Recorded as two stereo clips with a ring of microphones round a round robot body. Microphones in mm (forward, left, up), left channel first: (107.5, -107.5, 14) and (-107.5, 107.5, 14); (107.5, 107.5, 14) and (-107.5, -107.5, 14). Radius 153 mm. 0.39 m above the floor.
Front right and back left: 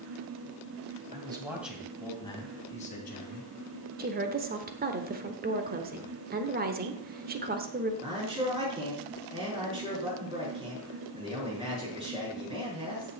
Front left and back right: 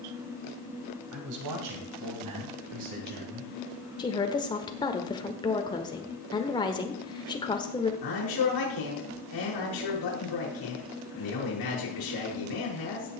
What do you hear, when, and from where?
1.1 s a man speaking: 155° right, 2.5 m; by 3.5 s 105° right, 4.5 m
4.0 s a woman speaking: 110° left, 1.2 m
8.0 s a man speaking: 60° left, 6 m